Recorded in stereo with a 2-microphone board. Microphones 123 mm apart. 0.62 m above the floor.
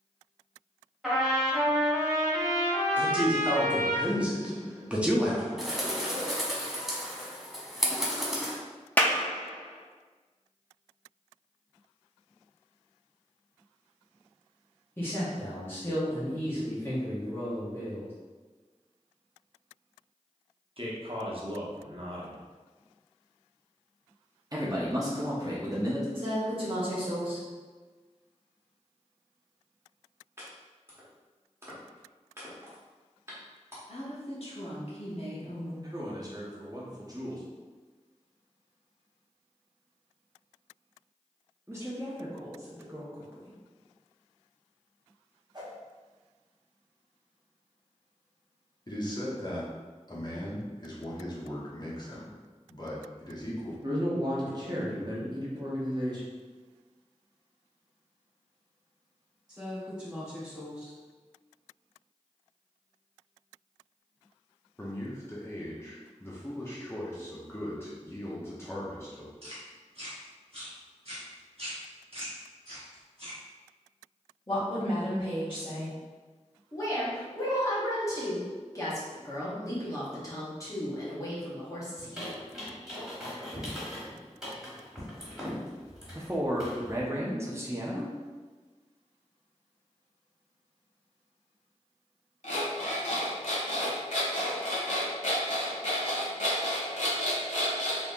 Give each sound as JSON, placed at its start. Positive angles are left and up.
{"t": 1.0, "sound": "a trumpet", "side_deg": 0, "distance_m": 1.4}
{"t": 3.0, "sound": "a man speaking", "side_deg": -10, "distance_m": 0.7}
{"t": 5.6, "sound": "a bird", "side_deg": 0, "distance_m": 0.8}
{"t": 9.0, "sound": "a clap", "side_deg": 15, "distance_m": 0.7}
{"t": 15.0, "sound": "a man speaking", "side_deg": 20, "distance_m": 0.9}
{"t": 20.8, "sound": "a man speaking", "side_deg": -45, "distance_m": 0.8}
{"t": 24.5, "sound": "a man speaking", "side_deg": -30, "distance_m": 0.6}
{"t": 26.1, "sound": "a woman speaking", "side_deg": -45, "distance_m": 1.2}
{"t": 30.4, "sound": "chopping", "side_deg": -20, "distance_m": 1.0}
{"t": 33.9, "sound": "a woman speaking", "side_deg": 55, "distance_m": 1.0}
{"t": 35.8, "sound": "a man speaking", "side_deg": -30, "distance_m": 0.8}
{"t": 41.7, "sound": "a woman speaking", "side_deg": -20, "distance_m": 0.6}
{"t": 45.5, "sound": "a whoosh", "side_deg": -30, "distance_m": 0.9}
{"t": 48.9, "sound": "a man speaking", "side_deg": 35, "distance_m": 0.8}
{"t": 53.8, "sound": "a man speaking", "side_deg": -35, "distance_m": 0.8}
{"t": 59.5, "sound": "a woman speaking", "side_deg": -5, "distance_m": 1.2}
{"t": 64.8, "sound": "a man speaking", "side_deg": 20, "distance_m": 0.6}
{"t": 69.4, "sound": "chewing", "side_deg": -50, "distance_m": 1.4}
{"t": 74.5, "sound": "a woman speaking", "side_deg": 40, "distance_m": 1.6}
{"t": 76.7, "sound": "a woman speaking", "side_deg": 30, "distance_m": 1.0}
{"t": 82.0, "sound": "a squeak", "side_deg": -5, "distance_m": 1.3}
{"t": 86.2, "sound": "a man speaking", "side_deg": -20, "distance_m": 0.5}
{"t": 92.4, "sound": "an alarm clock", "side_deg": 75, "distance_m": 1.1}